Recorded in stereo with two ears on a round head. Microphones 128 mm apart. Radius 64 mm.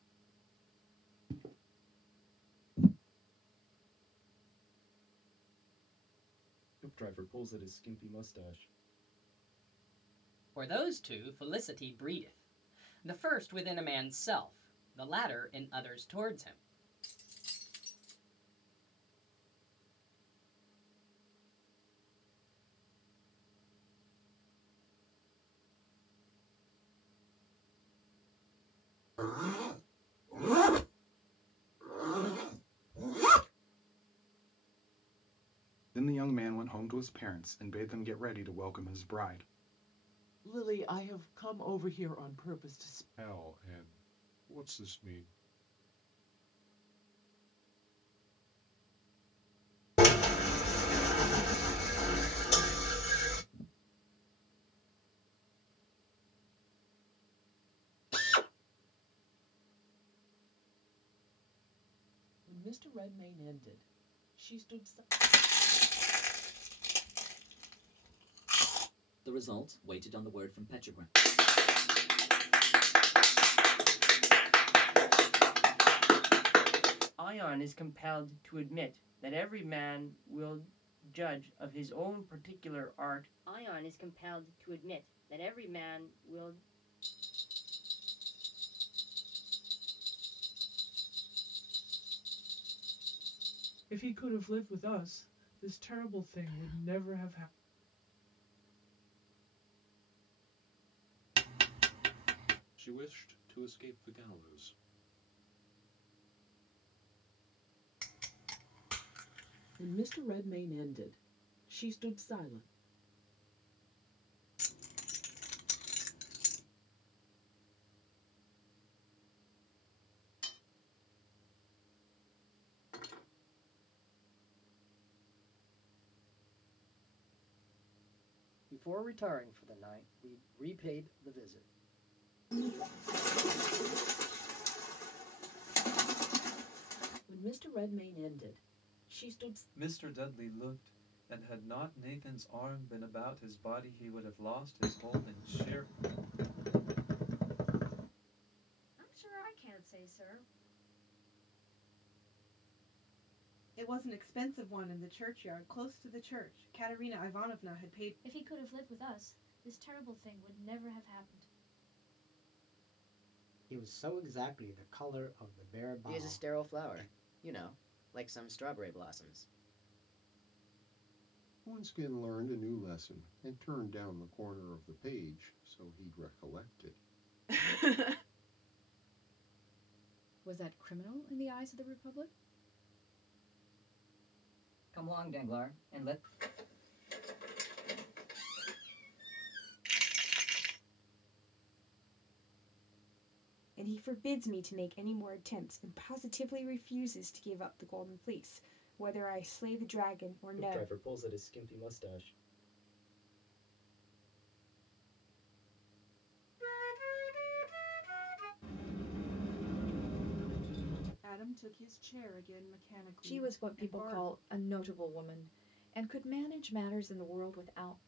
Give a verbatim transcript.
Hoopdriver pulls at his skimpy mustache. For those two, felicity breedeth. The first within a man's self, the latter in others towards him. Then the young man went home to his parents and bade them get ready to welcome his bride. Lily, I have come over here on purpose to... Sp Hell, and what's this mean? When Mister Redmayne ended, she stood... The result waited on the word from Petrogran. Ion is compelled to admit that every man will judge of his own particular art. Ion is compelled to admit that every man will... If he could have lived with us, this terrible thing would never have happened. She wished to escape the gallows. When Mister Redmayne ended, she stood silent. Before retiring for the night, we repaid the visit. When Mister Redmayne ended, she stood... Mister Dudley looked, and had not Nathan's arm been about his body, he would have lost his hold in sheer... I'm sure I can't say, sir. It was an expensive one in the churchyard, close to the church. Katerina Ivanovna had paid... If he could have lived with us, this terrible thing would never have happened. He was so exactly the color of the bare bough. He is a sterile flower, you know, like some strawberry blossoms. Coonskin learned a new lesson and turned down the corner of the page so he'd recollect it. Was that criminal in the eyes of the Republic? Come along, Danglars, and let... And he forbids me to make any more attempts and positively refuses to give up the Golden Fleece, whether I slay the dragon or no. Hoopdriver pulls at his skimpy mustache. Adam took his chair again mechanically. She was what people call a notable woman, and could manage matters in the world without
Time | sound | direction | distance
1.3 | footsteps | 30° right (ahead or behind) | 0.6 m
2.8 | a thud | 45° left (ahead or behind) | 1.2 m
6.8 | a man speaking | 35° left (ahead or behind) | 1.4 m
10.6 | a man speaking | centre (ahead or behind) | 0.9 m
17.0 | keys jangling | 65° left (ahead or behind) | 1.6 m
29.2 | a zipper | 10° left (ahead or behind) | 1.3 m
36.0 | a man speaking | 10° left (ahead or behind) | 0.7 m
40.5 | a woman speaking | 20° left (ahead or behind) | 0.7 m
43.2 | a man speaking | centre (ahead or behind) | 1.0 m
50.0 | a drill | 50° left (ahead or behind) | 2.5 m
53.5 | a thud | 70° left (ahead or behind) | 2 m
58.1 | a drill | 40° left (ahead or behind) | 2.0 m
62.5 | a woman speaking | 30° right (ahead or behind) | 1.0 m
65.1 | chewing | 20° left (ahead or behind) | 0.8 m
69.2 | a man speaking | 40° left (ahead or behind) | 1.4 m
71.2 | a clap | 5° left (ahead or behind) | 0.6 m
77.2 | a man speaking | 5° left (ahead or behind) | 1.1 m
83.5 | a man speaking | 45° left (ahead or behind) | 1.7 m
87.0 | a bell | 55° left (ahead or behind) | 1.2 m
93.9 | a woman speaking | 60° left (ahead or behind) | 2.5 m
96.5 | whispering | 30° left (ahead or behind) | 2 m
101.4 | ticking | 40° right (ahead or behind) | 0.7 m
102.8 | a man speaking | 35° left (ahead or behind) | 1.8 m
108.0 | a pop | 5° left (ahead or behind) | 1.0 m
109.8 | a woman speaking | 20° left (ahead or behind) | 2 m
114.6 | keys jangling | 50° left (ahead or behind) | 0.6 m
120.4 | cutlery clinking | 35° left (ahead or behind) | 1.8 m
122.9 | cutlery clinking | 60° left (ahead or behind) | 1.9 m
128.7 | a man speaking | 5° left (ahead or behind) | 0.7 m
132.5 | a bird | 20° left (ahead or behind) | 0.9 m
137.3 | a woman speaking | 45° left (ahead or behind) | 2 m
139.8 | a man speaking | 55° left (ahead or behind) | 1.5 m
144.8 | a thud | 25° left (ahead or behind) | 0.9 m
149.0 | a woman speaking | 60° left (ahead or behind) | 1.8 m
153.8 | a woman speaking | 40° left (ahead or behind) | 0.9 m
158.2 | a woman speaking | 30° right (ahead or behind) | 1.0 m
163.7 | a man speaking | 30° right (ahead or behind) | 1.0 m
166.1 | a man speaking | 5° left (ahead or behind) | 0.7 m
171.7 | a man speaking | 25° left (ahead or behind) | 0.8 m
177.5 | laughter | 20° right (ahead or behind) | 0.6 m
180.4 | a woman speaking | 20° left (ahead or behind) | 0.7 m
184.9 | a man speaking | 30° left (ahead or behind) | 1.4 m
186.2 | a squeak | 70° left (ahead or behind) | 1.5 m
189.8 | keys jangling | 5° right (ahead or behind) | 0.6 m
193.8 | a woman speaking | 45° left (ahead or behind) | 0.9 m
200.6 | a man speaking | 50° left (ahead or behind) | 2.5 m
206.6 | a flute | 75° left (ahead or behind) | 2 m
208.6 | a sliding door | 40° left (ahead or behind) | 1.4 m
211.2 | a woman speaking | 20° left (ahead or behind) | 0.8 m
213.2 | a woman speaking | 45° left (ahead or behind) | 1.2 m